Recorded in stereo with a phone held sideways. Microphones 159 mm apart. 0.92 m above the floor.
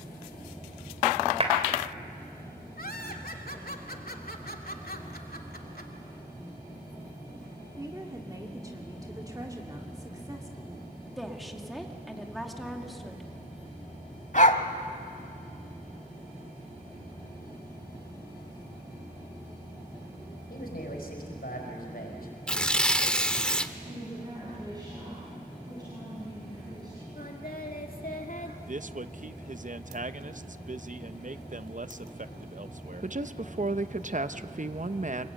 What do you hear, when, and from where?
1.4 s a clap: 40° right (ahead or behind), 3 m
2.8 s laughter: 70° left (ahead or behind), 2.5 m
7.8 s a woman speaking: 20° right (ahead or behind), 1.9 m
11.2 s a woman speaking: centre (ahead or behind), 2 m
14.3 s a dog barking: 55° left (ahead or behind), 1.3 m
20.5 s a man speaking: 75° left (ahead or behind), 5 m
22.5 s tearing paper: 5° left (ahead or behind), 0.9 m
23.9 s a woman speaking: 25° right (ahead or behind), 7 m
27.1 s singing: 65° left (ahead or behind), 1.8 m
28.7 s a man speaking: 55° right (ahead or behind), 0.6 m
33.0 s a woman speaking: 50° right (ahead or behind), 0.7 m